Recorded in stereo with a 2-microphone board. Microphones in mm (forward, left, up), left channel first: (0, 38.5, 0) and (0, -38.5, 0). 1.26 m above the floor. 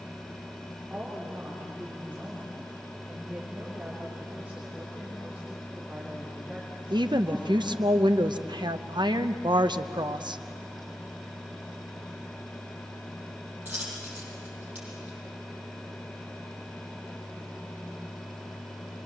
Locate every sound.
0.9 s a woman speaking: 20° right (ahead or behind), 3.5 m
6.9 s a woman speaking: 80° right, 0.9 m
13.7 s a dropped coin: 20° right (ahead or behind), 7 m